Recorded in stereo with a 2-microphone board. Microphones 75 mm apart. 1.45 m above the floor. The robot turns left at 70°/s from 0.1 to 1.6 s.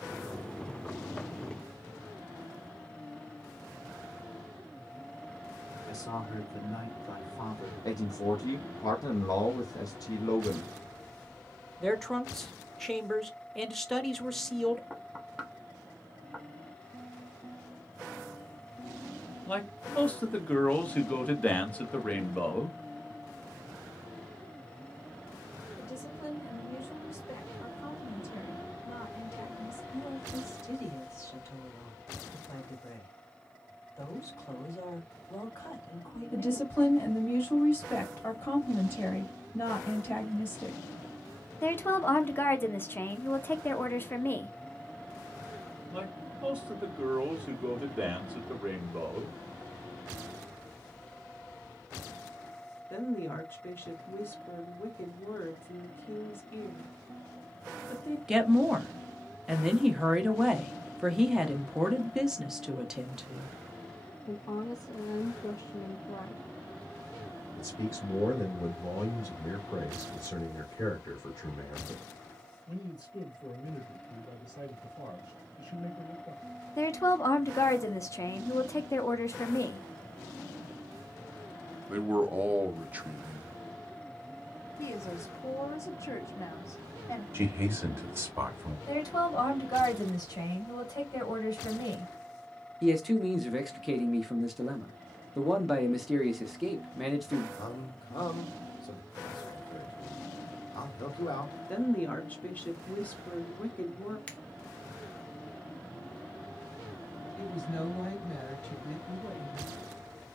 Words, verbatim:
I saw her the night thy father... eighteen forty, partner-in-law with S T Logan. Their trunks, chambers, and studies were sealed like most of the girls who go to dance at the Rainbow. The discipline and unusual respect are complementary, not antagonist. You are fastidious, Chateau, replied Debray. Those clothes are well cut and quite... The made. Discipline and the mutual respect are complementary, not antagonistic. There are twelve armed guards in this train who will take their orders from me. Like most of the girls who go to dance at the Rainbow. Then the Archbishop whispered wicked words in the king's ear. But they'd get more. And then he hurried away, for he had important business to attend to. An honest and unquestioning right. It speaks more than would volumes of mere praise concerning their character for true manhood. When you'd stood for a minute or two by the side of Defarge, the shoemaker looked up. There are twelve armed guards in this train who will take their orders from me. They were all retreating. He is as poor as a church mouse. And she hastened to the spot from... There are twelve armed guards in this train who will take their orders from me. He has two means of extricating me from this dilemma. The one by a mysterious escape, managed through... Come, come, so, I'll help you out. Then the Archbishop whispered wicked work. It was no light matter to rid away.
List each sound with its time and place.
5.9 s a man speaking: 60° left (ahead or behind), 1.6 m
7.8 s a man speaking: 55° left (ahead or behind), 0.7 m
11.8 s a man speaking: 5° left (ahead or behind), 0.6 m
14.9 s knocking: 5° right (ahead or behind), 0.9 m
19.5 s a man speaking: 20° left (ahead or behind), 0.8 m
25.8 s a woman speaking: 35° left (ahead or behind), 1.7 m
29.9 s a woman speaking: 45° left (ahead or behind), 1.7 m
36.3 s a woman speaking: 30° left (ahead or behind), 1.8 m
41.6 s a woman speaking: 30° left (ahead or behind), 0.6 m
45.9 s a man speaking: 10° right (ahead or behind), 1.0 m
52.9 s a woman speaking: 30° left (ahead or behind), 1.0 m
58.3 s a woman speaking: 5° right (ahead or behind), 0.8 m
64.3 s a woman speaking: 50° left (ahead or behind), 0.5 m
67.6 s a man speaking: 45° left (ahead or behind), 1.7 m
72.7 s a man speaking: 65° left (ahead or behind), 2.0 m
76.8 s a woman speaking: 40° left (ahead or behind), 0.6 m
81.9 s a man speaking: 20° right (ahead or behind), 0.6 m
84.8 s a woman speaking: 40° left (ahead or behind), 0.9 m
87.3 s a man speaking: 35° right (ahead or behind), 1.1 m
88.9 s a woman speaking: 60° left (ahead or behind), 2.0 m
92.8 s a man speaking: centre (ahead or behind), 0.9 m
97.6 s a man speaking: 80° left, 1.0 m
101.7 s a woman speaking: 20° left (ahead or behind), 1.1 m
104.3 s a finger snap: 20° left (ahead or behind), 0.6 m
107.4 s a woman speaking: 15° left (ahead or behind), 1.6 m
109.1 s a woman speaking: 10° left (ahead or behind), 1.7 m